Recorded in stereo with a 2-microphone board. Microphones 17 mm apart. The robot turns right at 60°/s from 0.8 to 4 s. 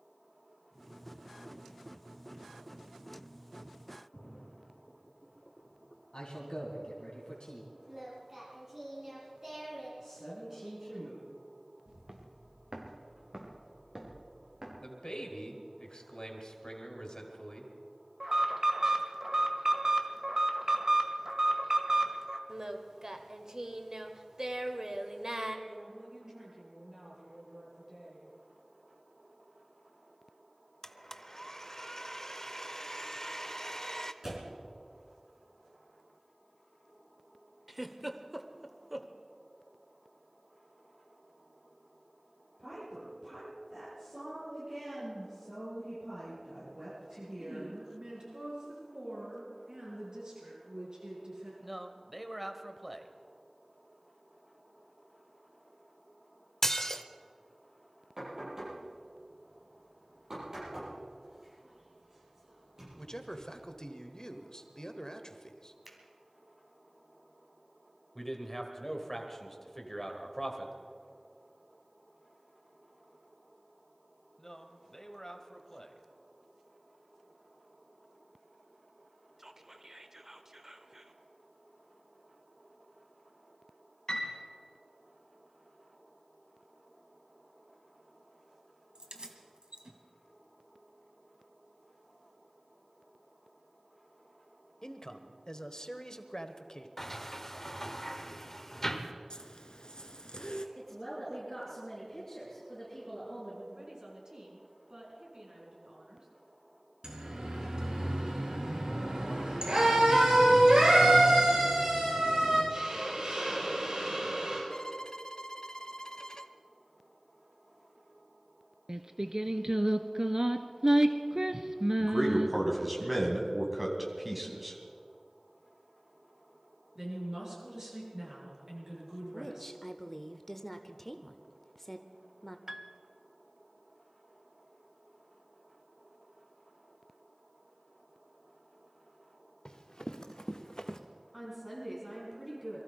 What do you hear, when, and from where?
4.1 s a splash: 70° left (ahead or behind), 1.8 m
6.1 s a man speaking: 65° left (ahead or behind), 3 m
7.9 s singing: 20° right (ahead or behind), 7 m
10.0 s a man speaking: 20° right (ahead or behind), 4.5 m
11.9 s footsteps: 55° right (ahead or behind), 2.5 m; by 14.7 s 35° right (ahead or behind), 5 m
14.8 s a man speaking: 50° left (ahead or behind), 2.5 m
18.2 s an alarm: 35° right (ahead or behind), 1.8 m
22.5 s singing: 40° right (ahead or behind), 1.2 m
25.7 s a woman speaking: 30° right (ahead or behind), 7.5 m
30.8 s a blender: 30° left (ahead or behind), 0.7 m
34.2 s a door slam: 20° right (ahead or behind), 4 m
37.7 s a giggle: 10° right (ahead or behind), 1.0 m
42.6 s a woman speaking: 25° right (ahead or behind), 7 m
47.4 s a woman speaking: 80° right, 5 m
51.6 s a man speaking: centre (ahead or behind), 1.3 m
56.6 s dishes clattering: 30° left (ahead or behind), 0.8 m
58.2 s knocking: 25° right (ahead or behind), 7 m
63.0 s a man speaking: 45° left (ahead or behind), 1.2 m
65.8 s a finger snap: 5° right (ahead or behind), 2.5 m
68.2 s a man speaking: 20° left (ahead or behind), 1.9 m
74.4 s a man speaking: 35° left (ahead or behind), 1.5 m
79.4 s whispering: 25° right (ahead or behind), 0.9 m
84.1 s a piano: 65° left (ahead or behind), 3.5 m
89.0 s keys jangling: 70° right (ahead or behind), 1.6 m
94.8 s a man speaking: 45° left (ahead or behind), 1.2 m
97.0 s a sliding door: 25° left (ahead or behind), 1.1 m
99.3 s a zipper: 75° left (ahead or behind), 1.2 m
100.8 s a woman speaking: 15° left (ahead or behind), 7 m
103.7 s a woman speaking: 45° right (ahead or behind), 4 m
107.0 s a siren: 75° right (ahead or behind), 4.5 m
112.7 s a hiss: 85° right, 5.5 m
114.7 s a violin: 55° left (ahead or behind), 0.7 m
118.9 s singing: 45° right (ahead or behind), 0.9 m
122.0 s a man speaking: 5° right (ahead or behind), 3 m
127.0 s a woman speaking: 30° right (ahead or behind), 7 m
129.3 s a woman speaking: 20° left (ahead or behind), 0.8 m
132.7 s a piano: 20° right (ahead or behind), 0.6 m
139.7 s running footsteps: 55° left (ahead or behind), 2 m; by 141.0 s 45° left (ahead or behind), 1.2 m
141.3 s a woman speaking: centre (ahead or behind), 4 m